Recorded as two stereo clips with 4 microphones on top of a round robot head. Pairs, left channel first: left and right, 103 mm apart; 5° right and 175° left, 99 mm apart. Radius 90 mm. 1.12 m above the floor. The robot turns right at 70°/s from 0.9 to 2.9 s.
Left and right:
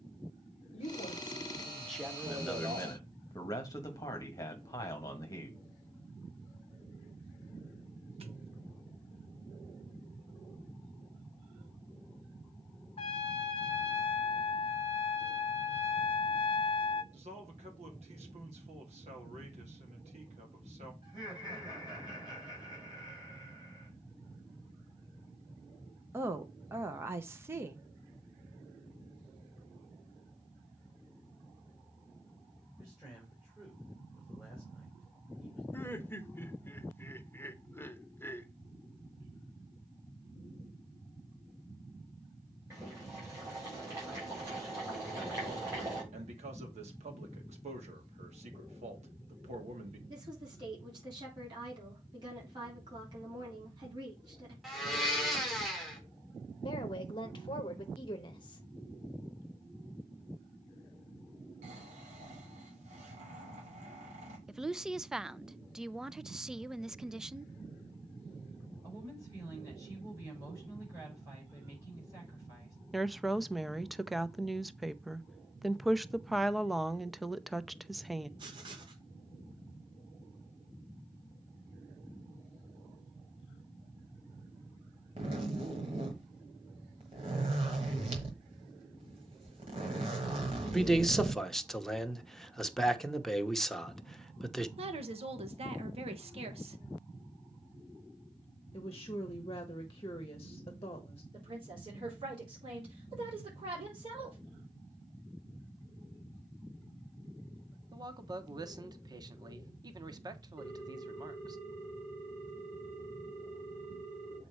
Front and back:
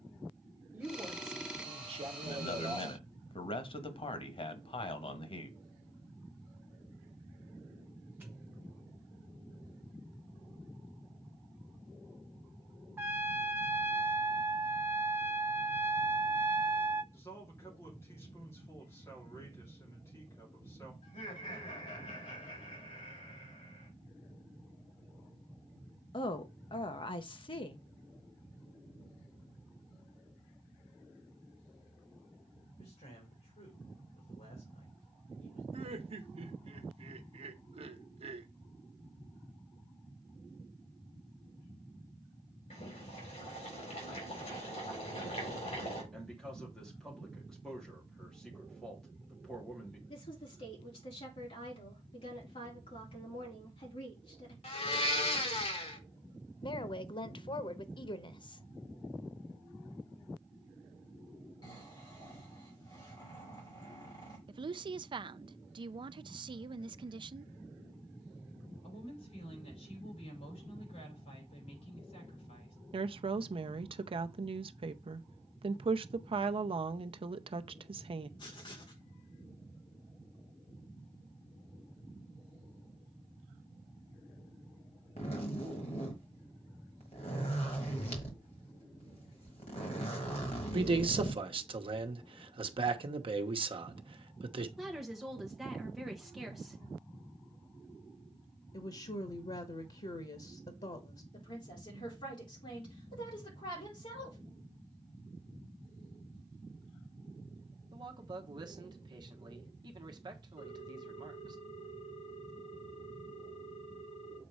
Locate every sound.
0.7 s a man speaking: 105° left, 2.5 m; by 2.9 s 115° right, 2.5 m
2.2 s a man speaking: 20° right, 1.3 m; by 5.6 s 25° left, 1.3 m
8.2 s a pop: 110° right, 1.5 m
13.0 s a trumpet: 110° left, 0.6 m
17.1 s a man speaking: 70° right, 2.5 m
21.0 s laughter: 30° right, 5.5 m
26.1 s a woman speaking: 25° right, 0.8 m
32.8 s a man speaking: 15° right, 3.5 m
35.7 s laughter: 160° left, 1.0 m
42.7 s boiling: 20° right, 4.5 m
46.1 s a man speaking: 90° right, 2 m
50.1 s a woman speaking: 35° right, 3.5 m
54.6 s a blender: straight ahead, 1.7 m
56.6 s a woman speaking: 35° left, 0.9 m
61.6 s snoring: 60° right, 1.9 m
64.5 s a woman speaking: 175° right, 0.5 m
68.8 s a woman speaking: 25° right, 6 m
72.9 s a woman speaking: straight behind, 0.7 m
78.4 s writing: 45° right, 1.3 m
85.2 s a zipper: 40° right, 1.2 m
90.7 s a man speaking: 175° left, 1.1 m
94.8 s a woman speaking: 95° right, 1.4 m
98.7 s a woman speaking: 25° left, 1.1 m
101.3 s a woman speaking: 45° right, 4 m
107.9 s a man speaking: 140° right, 1.2 m
110.6 s a ringtone: 20° right, 5 m